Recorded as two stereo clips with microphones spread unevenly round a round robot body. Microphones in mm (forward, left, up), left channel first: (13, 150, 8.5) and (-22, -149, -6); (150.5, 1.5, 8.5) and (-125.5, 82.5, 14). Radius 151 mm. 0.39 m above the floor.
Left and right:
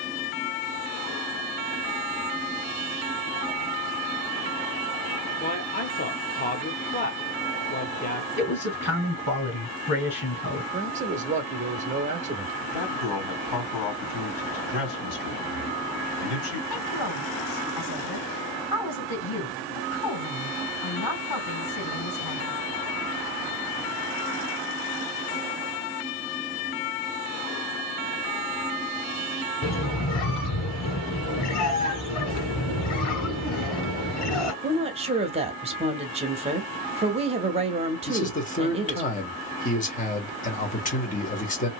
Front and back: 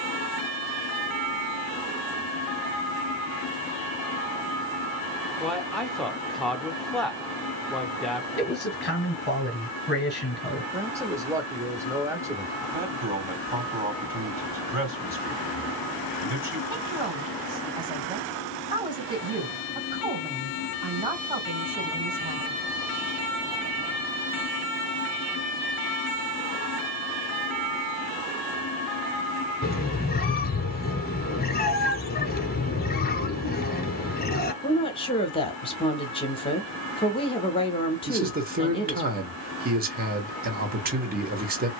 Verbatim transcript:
Why, I thought cod was black, was Daphne. It was of common quality, grayish in color. Perhaps it was lucky there was no accident. That girl had proper opportunity to dress, Miss Cooper. And if she... That girl, Silver, how is it that you, a coal man, are not helping the city in this matter? We're not sure of that, responded Jim Fred, for we have a right arm too. This is the third time he has had an opportunity of extent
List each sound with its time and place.
5.4 s a man speaking: 70° left, 0.8 m
8.4 s a man speaking: 30° left, 2 m
10.7 s a man speaking: 125° right, 0.8 m
12.6 s a man speaking: 100° left, 2 m
16.7 s a woman speaking: 90° left, 2.5 m
29.6 s a squeak: 45° left, 1.4 m
34.6 s a woman speaking: 60° right, 0.8 m
38.1 s a man speaking: 130° left, 1.5 m